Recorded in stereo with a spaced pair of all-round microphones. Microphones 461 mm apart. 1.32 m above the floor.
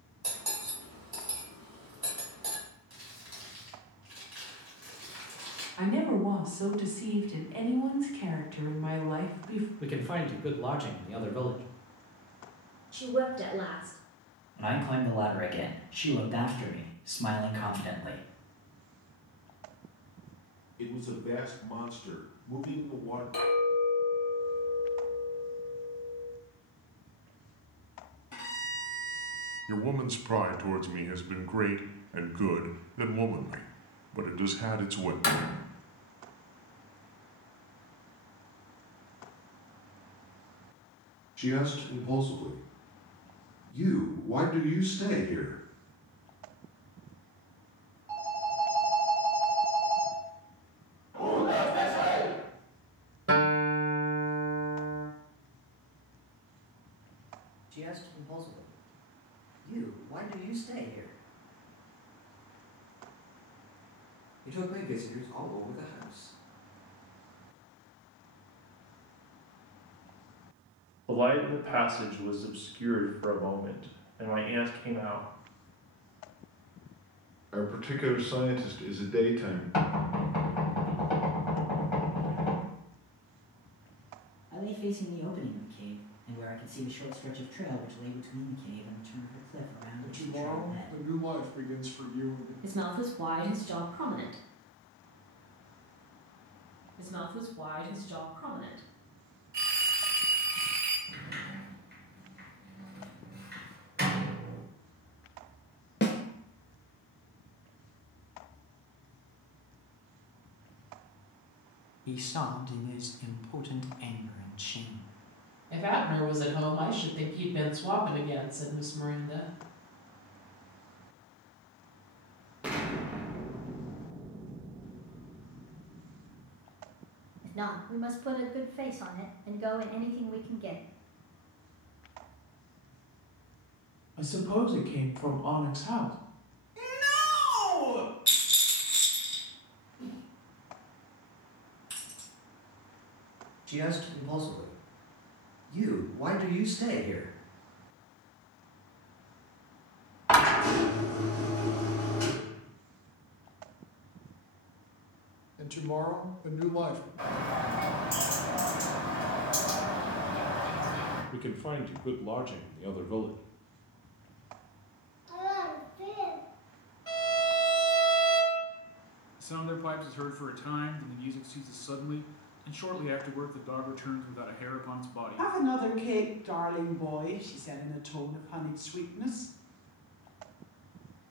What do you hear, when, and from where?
0.2 s cutlery clinking: 50° right (ahead or behind), 1.2 m
2.9 s crumpling: 50° right (ahead or behind), 2 m
5.8 s a woman speaking: 65° right (ahead or behind), 1.4 m
9.8 s a man speaking: centre (ahead or behind), 1.1 m
12.9 s a woman speaking: 25° right (ahead or behind), 0.8 m
14.6 s a man speaking: 55° left (ahead or behind), 1.2 m
20.8 s a man speaking: 80° left, 1.1 m
23.3 s a clink: 70° left (ahead or behind), 1.9 m
28.3 s a violin: 65° left (ahead or behind), 1.5 m
29.7 s a man speaking: 60° right (ahead or behind), 0.5 m
35.2 s a door slam: 45° left (ahead or behind), 0.9 m
41.4 s a man speaking: 70° left (ahead or behind), 1.7 m
48.1 s a phone ringing: 80° right, 1.2 m
51.1 s a shout: 50° right (ahead or behind), 1.5 m
53.3 s a guitar: 30° right (ahead or behind), 1.5 m
57.7 s a man speaking: 85° right, 1.3 m
64.5 s a man speaking: 65° left (ahead or behind), 1.4 m
71.1 s a man speaking: 80° right, 1.2 m
77.5 s a man speaking: 5° right (ahead or behind), 1.1 m
79.7 s knocking: 80° left, 1.5 m
84.5 s a man speaking: 55° left (ahead or behind), 2.5 m
90.0 s a woman speaking: 65° right (ahead or behind), 1.4 m
92.6 s a woman speaking: 50° right (ahead or behind), 0.6 m
97.0 s a woman speaking: 50° right (ahead or behind), 1.8 m
99.5 s a phone ringing: 65° right (ahead or behind), 0.5 m
101.1 s a sliding door: 20° right (ahead or behind), 0.7 m
106.0 s a snare drum: 25° left (ahead or behind), 0.6 m
112.1 s a man speaking: 65° left (ahead or behind), 0.5 m
115.7 s a woman speaking: 80° right, 2 m
122.6 s an explosion: 5° right (ahead or behind), 0.7 m
127.4 s a woman speaking: 90° right, 0.6 m
134.2 s a woman speaking: 45° left (ahead or behind), 1.4 m
136.8 s a shout: 55° right (ahead or behind), 1.5 m
138.3 s a rattle: 30° right (ahead or behind), 1.3 m
140.0 s a whoosh: 55° left (ahead or behind), 2 m
141.9 s keys jangling: 70° right (ahead or behind), 2 m
143.7 s a man speaking: 70° right (ahead or behind), 1.6 m
150.3 s a drill: 50° right (ahead or behind), 1.7 m
155.6 s a woman speaking: 75° left (ahead or behind), 0.6 m
157.2 s a bird: 65° right (ahead or behind), 2.5 m
161.3 s a man speaking: 10° left (ahead or behind), 0.6 m
165.3 s a child speaking: 70° right (ahead or behind), 1.8 m
167.1 s a violin: 75° right (ahead or behind), 1.8 m
169.4 s a man speaking: 40° left (ahead or behind), 0.6 m
175.4 s a woman speaking: 65° left (ahead or behind), 0.9 m